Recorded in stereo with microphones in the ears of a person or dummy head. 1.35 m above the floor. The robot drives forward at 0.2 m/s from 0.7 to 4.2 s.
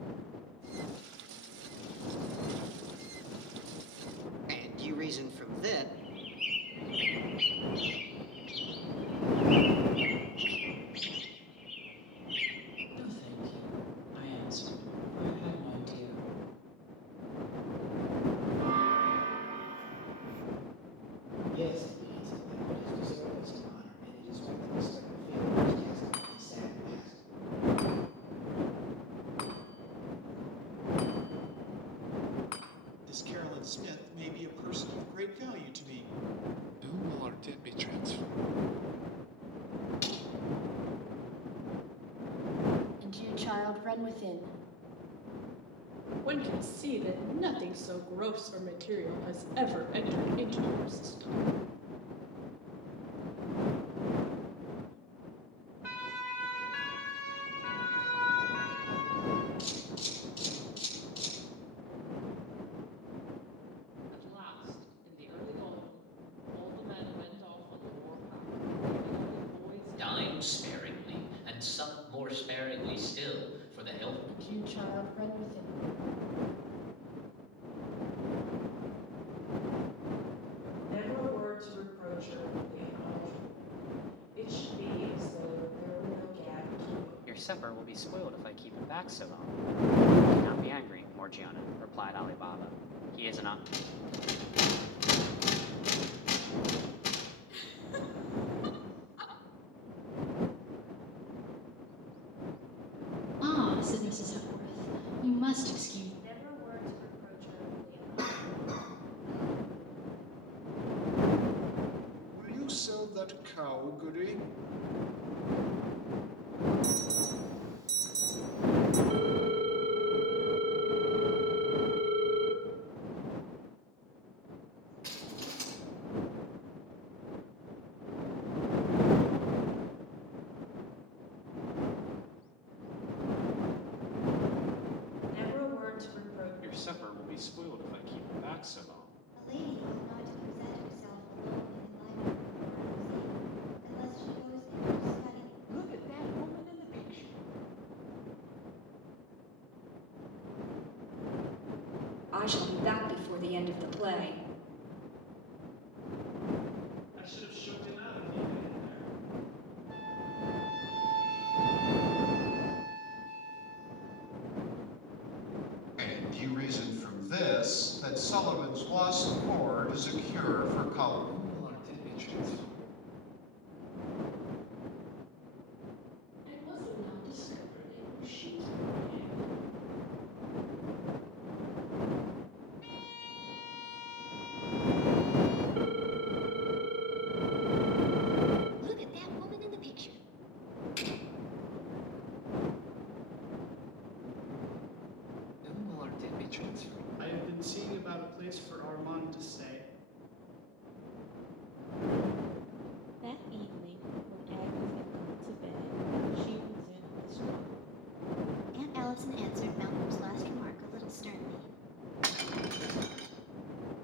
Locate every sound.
4.5 s a man speaking: 65° right (ahead or behind), 1.0 m
5.9 s a bird: centre (ahead or behind), 1.0 m
12.9 s a woman speaking: 40° left (ahead or behind), 6.5 m
18.6 s a bell: 40° right (ahead or behind), 1.4 m
21.5 s a man speaking: 15° right (ahead or behind), 3 m
26.1 s a chime: 35° left (ahead or behind), 2.5 m
33.1 s a man speaking: 60° right (ahead or behind), 3 m
36.8 s a man speaking: 50° right (ahead or behind), 0.7 m
40.0 s a snare drum: 15° left (ahead or behind), 1.9 m
43.0 s a woman speaking: 85° right, 2.5 m
46.2 s a woman speaking: 65° right (ahead or behind), 1.3 m
55.8 s a siren: 10° right (ahead or behind), 3.5 m; by 59.5 s 35° left (ahead or behind), 4 m
59.6 s a camera shutter: 25° right (ahead or behind), 4 m
64.1 s a woman speaking: 85° right, 2.5 m
69.9 s a man speaking: 55° right (ahead or behind), 9 m
74.3 s a woman speaking: 40° left (ahead or behind), 6.5 m
80.9 s a woman speaking: 20° left (ahead or behind), 5 m
87.3 s a man speaking: 20° left (ahead or behind), 0.7 m
93.7 s a rattle: 40° left (ahead or behind), 1.7 m
97.5 s laughter: 60° left (ahead or behind), 5.5 m
103.4 s a woman speaking: 15° right (ahead or behind), 2.5 m
106.2 s a woman speaking: 50° right (ahead or behind), 6.5 m
108.2 s a cough: 25° right (ahead or behind), 1.8 m
112.1 s a man speaking: 80° right, 1.9 m
116.8 s an alarm: 10° right (ahead or behind), 0.5 m
119.1 s a ringtone: 55° right (ahead or behind), 2.5 m
125.0 s crushing: 40° right (ahead or behind), 5.5 m
135.3 s a woman speaking: 35° left (ahead or behind), 8 m
136.6 s a man speaking: 10° right (ahead or behind), 2.5 m
139.3 s a woman speaking: 55° left (ahead or behind), 2.5 m
145.7 s a woman speaking: 10° left (ahead or behind), 1.4 m
152.3 s a woman speaking: 75° right (ahead or behind), 6 m
157.2 s a man speaking: 15° right (ahead or behind), 8.5 m
159.9 s a flute: centre (ahead or behind), 3 m
166.0 s a man speaking: 45° left (ahead or behind), 8 m
171.2 s a man speaking: 45° left (ahead or behind), 5 m
176.4 s a woman speaking: 30° right (ahead or behind), 9.5 m
182.8 s a violin: 15° left (ahead or behind), 4.5 m
185.8 s a ringtone: 60° right (ahead or behind), 1.0 m
188.8 s a woman speaking: 50° right (ahead or behind), 1.8 m
191.0 s a finger snap: 35° left (ahead or behind), 6.5 m
195.6 s a man speaking: 10° left (ahead or behind), 2.0 m
197.2 s a man speaking: 80° right, 4 m
203.2 s a woman speaking: 30° right (ahead or behind), 0.6 m
208.7 s a woman speaking: 10° right (ahead or behind), 1.8 m
212.2 s breaking glass: 60° right (ahead or behind), 1.1 m